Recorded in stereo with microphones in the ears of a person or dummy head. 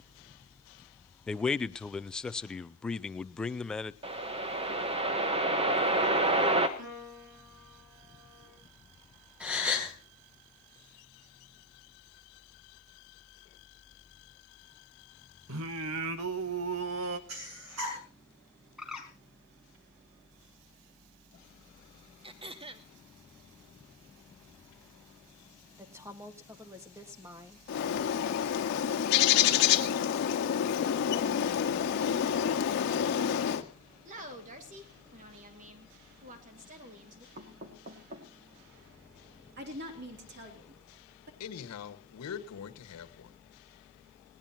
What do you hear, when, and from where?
1.3 s a man speaking: 5° left (ahead or behind), 0.5 m
4.0 s a whoosh: 30° right (ahead or behind), 1.3 m
6.8 s a piano: 45° right (ahead or behind), 8 m
9.4 s a gasp: 5° right (ahead or behind), 3 m
15.5 s singing: 65° right (ahead or behind), 1.1 m
17.3 s breathing: 80° right, 5.5 m
18.8 s a bird: 5° right (ahead or behind), 4 m
22.2 s throat clearing: 25° right (ahead or behind), 0.9 m
25.8 s a woman speaking: 15° right (ahead or behind), 1.7 m
27.7 s a bird: 55° left (ahead or behind), 1.4 m
34.0 s a woman speaking: 40° right (ahead or behind), 2 m
37.4 s knocking: 40° right (ahead or behind), 2 m
39.6 s a woman speaking: 55° right (ahead or behind), 3.5 m
41.4 s a man speaking: 80° left, 1.7 m